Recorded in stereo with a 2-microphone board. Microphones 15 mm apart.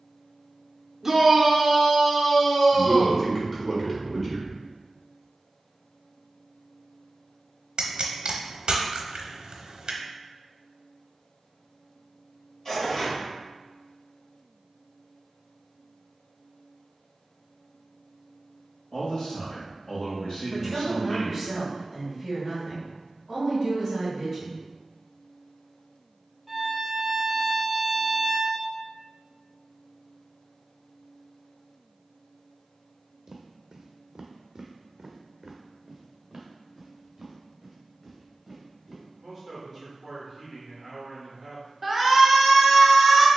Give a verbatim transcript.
You wouldn't Goal! think to look at him, would you? All this time, although receiving but trouble some not aid, yourself, and fear nothing. Only do as I bid you. Most ovens require heating an hour and a half. Ah!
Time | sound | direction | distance
1.0 | a shout | 30° right (ahead or behind) | 0.9 m
2.7 | a man speaking | 15° left (ahead or behind) | 1.6 m
7.8 | a pop | 75° right (ahead or behind) | 0.7 m
12.7 | tearing paper | 15° left (ahead or behind) | 1.8 m
18.9 | a man speaking | 40° left (ahead or behind) | 2.0 m
20.5 | a woman speaking | 15° left (ahead or behind) | 2 m
26.5 | a violin | 10° right (ahead or behind) | 1.4 m
33.3 | footsteps | 45° right (ahead or behind) | 0.8 m
39.2 | a man speaking | 15° left (ahead or behind) | 1.2 m
41.8 | a shout | 15° right (ahead or behind) | 0.9 m